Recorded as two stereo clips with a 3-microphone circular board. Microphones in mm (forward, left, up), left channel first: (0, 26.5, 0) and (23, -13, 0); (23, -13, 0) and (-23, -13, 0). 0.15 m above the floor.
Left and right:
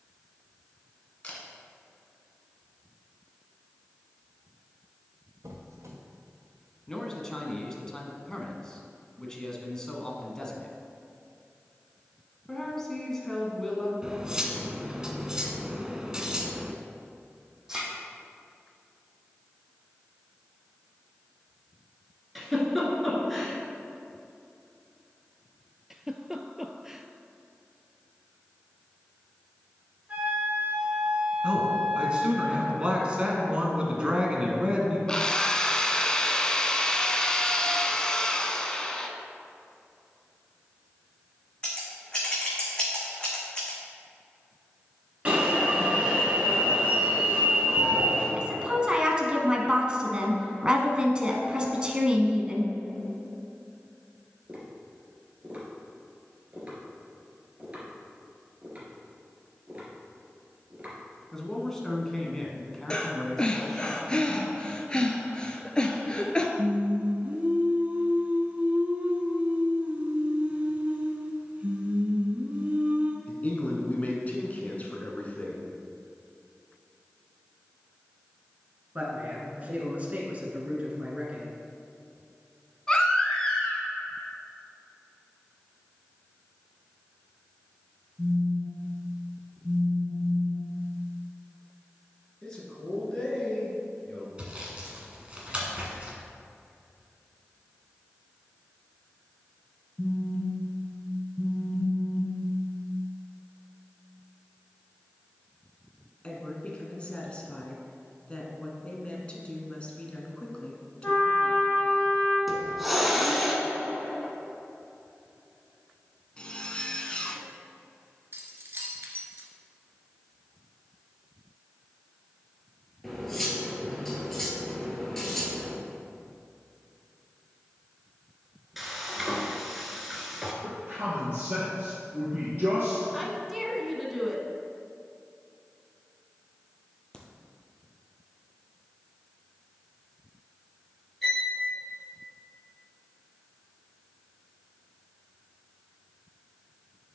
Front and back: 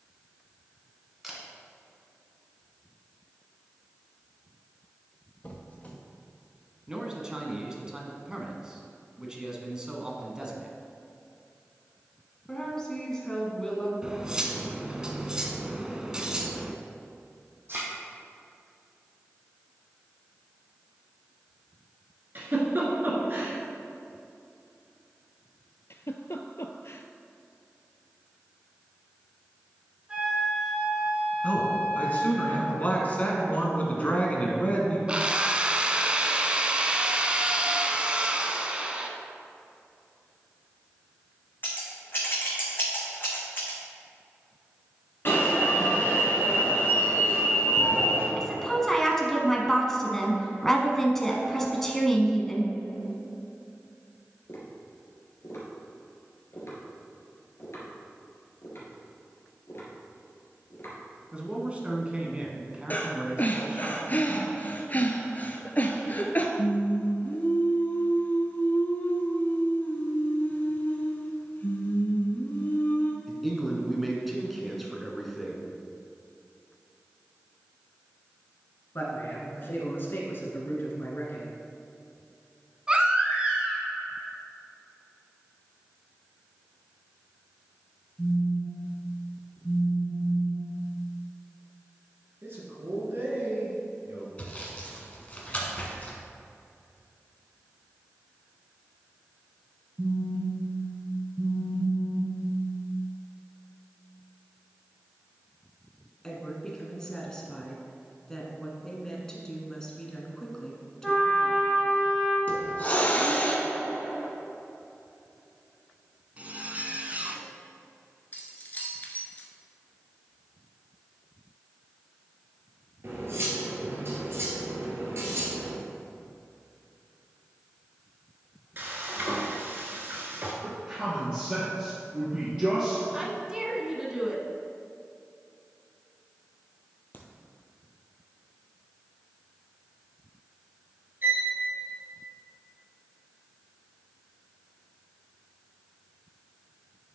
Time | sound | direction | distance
1.2 | a camera shutter | 100° left | 1.8 m
5.4 | a squeak | 60° right | 1.8 m
6.9 | a man speaking | 155° left | 1.0 m
12.5 | a woman speaking | 55° left | 1.3 m
14.0 | cutlery clinking | 120° right | 0.7 m
17.7 | a thud | 140° right | 2.5 m
22.4 | a giggle | 150° right | 1.8 m
25.9 | a giggle | 20° left | 0.5 m
30.1 | a flute | 115° right | 1.8 m
31.4 | a man speaking | 15° right | 1.4 m
35.1 | a drill | 165° left | 0.5 m
41.6 | scissors | 50° left | 1.7 m
45.2 | an alarm | 5° right | 2.5 m
48.4 | a woman speaking | 70° right | 1.0 m
54.5 | tapping | straight ahead | 2.5 m
61.3 | a man speaking | 175° right | 1.2 m
62.9 | breathing | 50° left | 0.8 m
66.6 | singing | 20° right | 0.6 m
73.3 | a man speaking | 95° left | 1.3 m
79.0 | a man speaking | 10° right | 1.6 m
82.9 | a baby crying | 160° left | 1.0 m
88.2 | a phone buzzing | 80° right | 1.3 m
92.4 | a man speaking | 170° right | 2.5 m
94.4 | sawing | 20° right | 1.5 m
100.0 | a phone buzzing | 175° right | 1.3 m
106.2 | a woman speaking | 70° left | 1.5 m
111.0 | a trumpet | 95° left | 2 m
112.5 | a hiss | 30° left | 1.1 m
116.4 | a zipper | 165° left | 0.6 m
118.3 | keys jangling | 45° right | 1.2 m
123.0 | cutlery clinking | 155° right | 1.8 m
128.8 | frying | 145° right | 1.1 m
130.6 | a man speaking | 120° right | 2.5 m
133.1 | a woman speaking | 145° right | 1.0 m
137.1 | a crack | 50° left | 1.3 m
141.2 | a violin | 155° right | 1.5 m